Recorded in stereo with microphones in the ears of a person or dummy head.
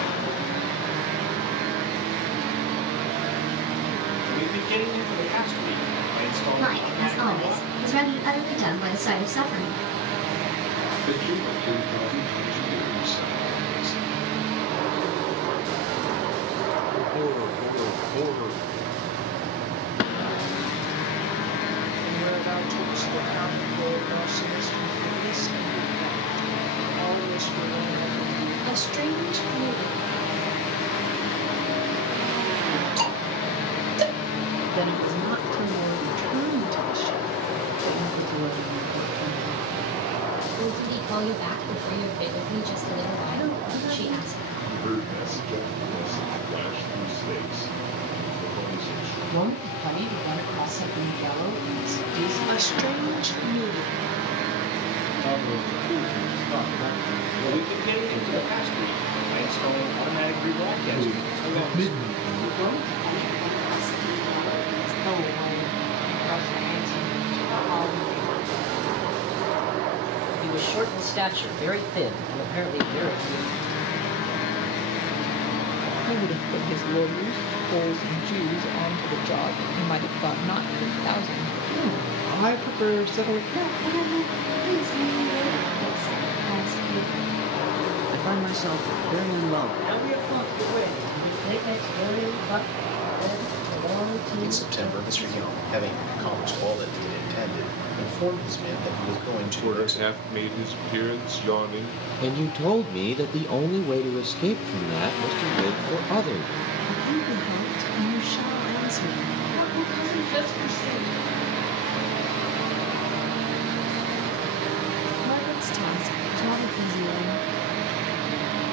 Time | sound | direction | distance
4.3 | a man speaking | 65° right (ahead or behind) | 6 m
6.6 | a woman speaking | 50° right (ahead or behind) | 5.5 m
11.1 | a man speaking | 70° right (ahead or behind) | 3 m
16.9 | a man speaking | 35° right (ahead or behind) | 1.1 m
22.0 | a woman speaking | 75° right (ahead or behind) | 1.7 m
28.6 | a woman speaking | 50° right (ahead or behind) | 3 m
33.0 | ticking | 55° right (ahead or behind) | 5 m
34.7 | a woman speaking | 60° right (ahead or behind) | 1.8 m
40.6 | a woman speaking | 60° right (ahead or behind) | 4.5 m
43.3 | a woman speaking | 65° right (ahead or behind) | 1.2 m
44.7 | a man speaking | 30° right (ahead or behind) | 1.1 m
49.3 | a woman speaking | 75° right (ahead or behind) | 2 m
52.5 | a woman speaking | 70° right (ahead or behind) | 1.7 m
55.2 | a man speaking | 25° right (ahead or behind) | 1.6 m
57.5 | a man speaking | 30° right (ahead or behind) | 2.5 m
60.9 | a man speaking | 55° right (ahead or behind) | 6.5 m
62.6 | a woman speaking | 70° right (ahead or behind) | 4.5 m
65.0 | a woman speaking | 20° right (ahead or behind) | 3 m
70.4 | a man speaking | 5° right (ahead or behind) | 1.8 m
76.1 | a woman speaking | 30° left (ahead or behind) | 0.6 m
81.7 | a woman speaking | 50° right (ahead or behind) | 2 m
83.5 | a woman speaking | 20° right (ahead or behind) | 3 m
88.1 | a man speaking | 15° right (ahead or behind) | 0.6 m
89.8 | a man speaking | 60° right (ahead or behind) | 1.9 m
91.4 | a woman speaking | 55° right (ahead or behind) | 4.5 m
94.4 | a man speaking | 80° right | 3.5 m
99.5 | a man speaking | 55° right (ahead or behind) | 1.1 m
102.2 | a man speaking | 5° left (ahead or behind) | 0.5 m
106.9 | a woman speaking | 65° right (ahead or behind) | 1.4 m
109.5 | a woman speaking | 50° right (ahead or behind) | 3 m
115.2 | a woman speaking | 65° right (ahead or behind) | 1.0 m